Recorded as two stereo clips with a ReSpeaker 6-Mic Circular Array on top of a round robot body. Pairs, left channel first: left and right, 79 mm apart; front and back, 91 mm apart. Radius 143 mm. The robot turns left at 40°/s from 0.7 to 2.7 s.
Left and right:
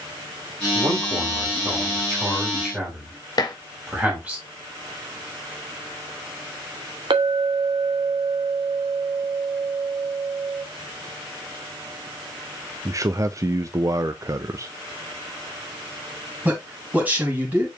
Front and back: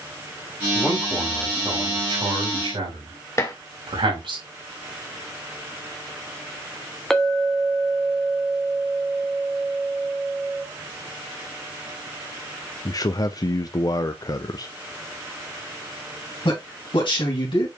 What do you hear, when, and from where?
0.8 s a man speaking: 85° right, 4.5 m; by 4.4 s 160° right, 4.5 m
3.4 s dishes clattering: 60° left, 1.2 m
7.1 s a clink: 85° right, 1.4 m
12.8 s a man speaking: 45° right, 0.6 m
16.4 s a man speaking: 25° right, 2.5 m